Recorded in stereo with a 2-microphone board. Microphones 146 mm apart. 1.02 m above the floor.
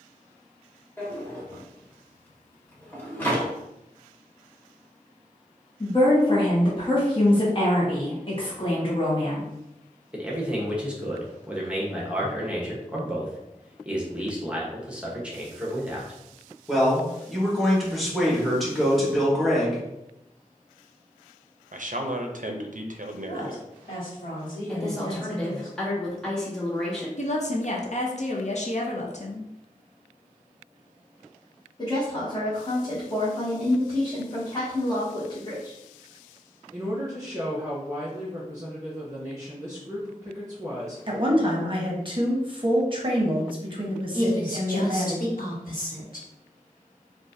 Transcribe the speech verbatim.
Burn for him the perfumes of Araby, exclaimed Roman. That everything which is good, whether made by art or nature, or both, is least liable to suffer change from without. Well, you were going to persuade her to go to Bill Gregg. I shall not attempt a detailed narrative. asked Franzi. And this alternative, uttered with icy deliberation. He loves him yet, as dearly as she ever loved him. The dress box are accounted for by an invitation from Captain Lockwood to bridge. In order to show how widely representative of the nation this group of pickets was... At one time, I had two full train loads between the Pacific and the Atlantic. It is just the opposite.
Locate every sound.
1.0 s a drawer: 15° left (ahead or behind), 1.0 m
5.8 s a woman speaking: 40° left (ahead or behind), 1.0 m
10.1 s a man speaking: 10° right (ahead or behind), 0.9 m
16.7 s a man speaking: centre (ahead or behind), 1.2 m
21.7 s a man speaking: 65° right (ahead or behind), 0.5 m
23.2 s a woman speaking: 60° left (ahead or behind), 1.4 m
24.7 s a woman speaking: 5° left (ahead or behind), 1.4 m
27.2 s a woman speaking: 55° left (ahead or behind), 0.5 m
31.8 s a woman speaking: 30° left (ahead or behind), 1.1 m
36.7 s a woman speaking: 20° right (ahead or behind), 0.9 m
41.1 s a woman speaking: 35° right (ahead or behind), 0.9 m
44.1 s a woman speaking: 75° left (ahead or behind), 1.2 m